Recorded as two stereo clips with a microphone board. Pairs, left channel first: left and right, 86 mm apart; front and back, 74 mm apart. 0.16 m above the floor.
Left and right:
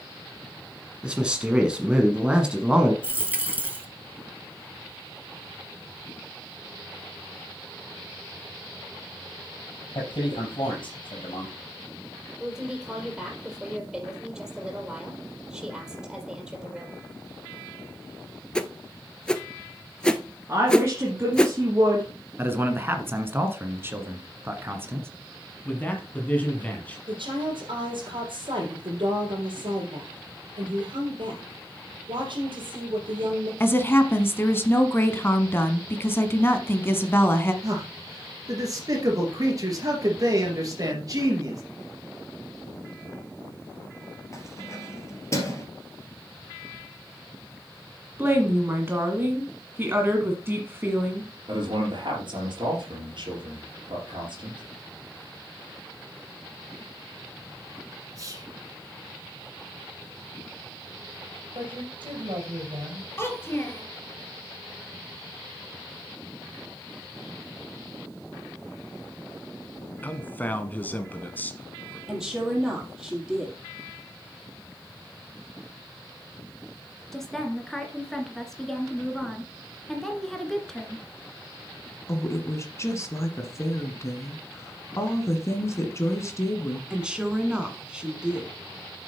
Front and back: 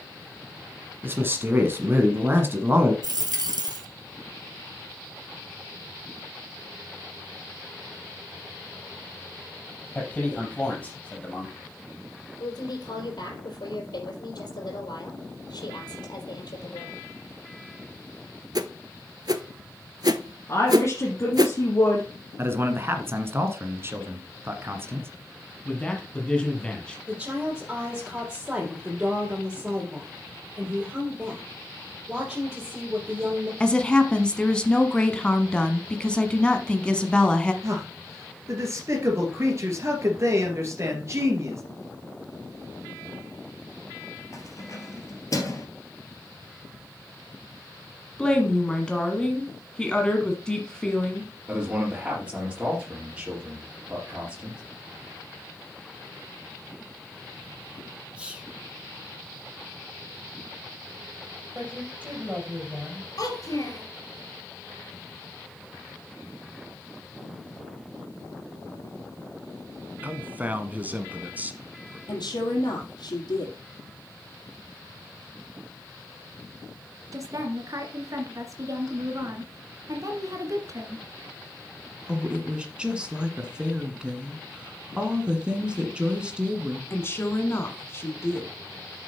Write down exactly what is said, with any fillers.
This mysterious mood lasted long. Have pity on Florence, said the monk. Will we call you back before you have been with me just a little while? She asked as they entered the room. I wish to goodness he would. That is one of the habits I must alter in the children, thought Constance. With that, the vision vanished. The child's eyes caught sight of the dog on the sidewalk, and he hung back, watching to see what the young man... As it happens, there is no great harm done, because I do not think Isabella had... Oh, the despicable creatures, how could they understand genius? Blame you, my darling, he uttered with deep feeling. That is one of the habits I must alter in the children, thought Constance. But you did love me then. Okay. Confound his impudence. And sure enough, she did. Just then, the cart in front of us began to move on, and then we had a good turn. Oh, it was just like a fairy tale. All the things that Joyce did were... And sure enough, she did.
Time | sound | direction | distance
1.0 | a man speaking | 160° right | 1.2 m
3.0 | a dropped coin | 165° right | 1.2 m
9.9 | a man speaking | 70° left | 5 m
12.4 | a woman speaking | 10° right | 4.5 m
18.6 | a whoosh | 170° left | 0.7 m
20.5 | a woman speaking | 35° right | 2 m
22.4 | a man speaking | 145° right | 1.6 m
25.6 | a man speaking | 55° left | 1.5 m
27.1 | a woman speaking | 100° right | 4 m
33.6 | a woman speaking | 65° left | 1.1 m
37.6 | a man speaking | 135° right | 3 m
44.3 | keys jangling | 35° left | 2.5 m
48.2 | a woman speaking | 65° right | 1.6 m
51.5 | a man speaking | 105° right | 4 m
58.2 | whispering | 110° right | 2 m
61.5 | a woman speaking | 110° right | 4.5 m
63.2 | a child speaking | 30° left | 2 m
70.0 | a man speaking | 140° left | 1.1 m
72.1 | a woman speaking | 5° right | 4.5 m
77.1 | a woman speaking | 170° left | 1.9 m
82.1 | a woman speaking | 115° left | 1.8 m
86.9 | a woman speaking | 20° right | 1.7 m